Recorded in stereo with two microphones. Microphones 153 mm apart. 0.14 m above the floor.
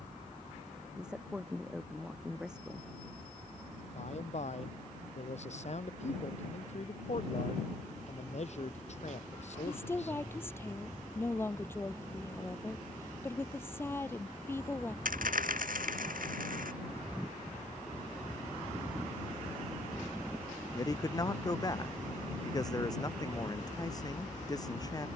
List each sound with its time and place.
0.9 s a woman speaking: 5° right (ahead or behind)
4.0 s a man speaking: 50° left (ahead or behind)
9.7 s a woman speaking: 15° left (ahead or behind)
15.1 s a dropped coin: 75° right (ahead or behind)
20.7 s a man speaking: 25° left (ahead or behind)